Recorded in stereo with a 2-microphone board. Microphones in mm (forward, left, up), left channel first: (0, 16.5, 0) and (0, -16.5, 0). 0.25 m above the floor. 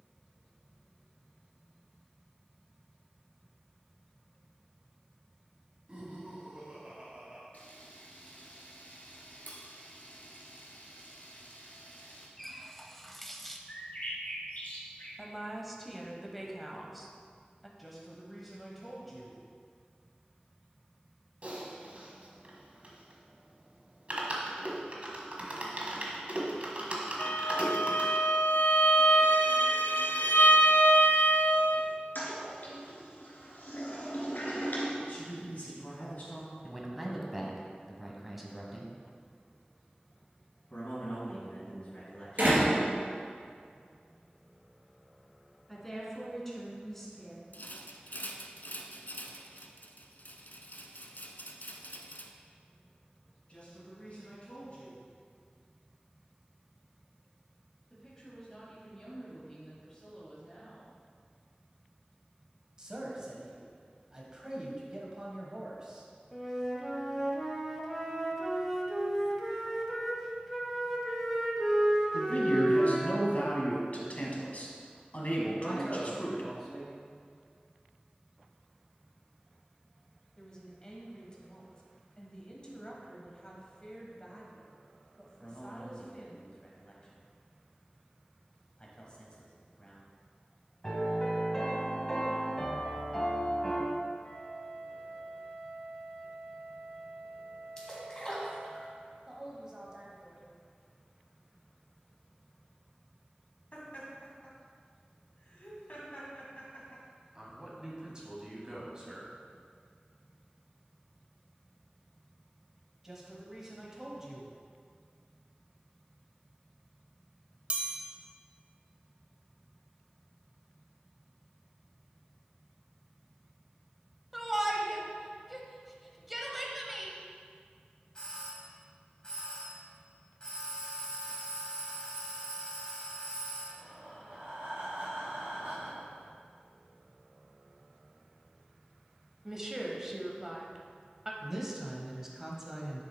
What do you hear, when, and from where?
5.9 s laughter: 25° right (ahead or behind), 2 m
7.5 s a camera shutter: 55° left (ahead or behind), 1.7 m
12.4 s a running tap: 5° left (ahead or behind), 0.6 m
13.7 s a bird: 55° left (ahead or behind), 1.7 m
15.2 s a woman speaking: centre (ahead or behind), 1.0 m
17.8 s a man speaking: centre (ahead or behind), 0.9 m
21.4 s typing on a keyboard: 40° right (ahead or behind), 1.3 m
27.2 s a violin: 70° left (ahead or behind), 0.5 m
32.1 s a toilet flushing: 65° left (ahead or behind), 1.7 m
35.0 s a woman speaking: 50° left (ahead or behind), 1.5 m
36.6 s a man speaking: 5° right (ahead or behind), 1.3 m
40.7 s a man speaking: 30° left (ahead or behind), 2.5 m
42.4 s a door slam: 65° right (ahead or behind), 3 m
45.7 s a woman speaking: 10° left (ahead or behind), 2 m
47.5 s a rattle: 65° left (ahead or behind), 0.6 m
53.5 s a man speaking: 35° left (ahead or behind), 2.5 m
57.9 s a woman speaking: 15° left (ahead or behind), 1.5 m
62.8 s a man speaking: 25° right (ahead or behind), 1.4 m
66.3 s a flute: 5° right (ahead or behind), 1.1 m
72.1 s a man speaking: 50° left (ahead or behind), 1.5 m
75.5 s a man speaking: 10° left (ahead or behind), 2.5 m
80.4 s a woman speaking: 25° left (ahead or behind), 1.3 m
85.4 s a man speaking: 25° left (ahead or behind), 1.5 m
90.8 s a piano: 10° left (ahead or behind), 1.4 m
94.2 s a flute: 65° left (ahead or behind), 2.5 m
97.8 s a splash: 25° left (ahead or behind), 2.0 m
99.3 s a woman speaking: 25° right (ahead or behind), 1.3 m
103.7 s laughter: 45° left (ahead or behind), 2 m
107.3 s a man speaking: 20° right (ahead or behind), 1.9 m
113.0 s a man speaking: 10° right (ahead or behind), 1.2 m
117.7 s a chime: 40° right (ahead or behind), 1.0 m
124.3 s a shout: 5° right (ahead or behind), 0.9 m
128.2 s a doorbell: 25° left (ahead or behind), 1.8 m
133.8 s breathing: 50° right (ahead or behind), 2.5 m
139.4 s a woman speaking: 15° right (ahead or behind), 0.9 m
141.4 s a woman speaking: 10° right (ahead or behind), 1.2 m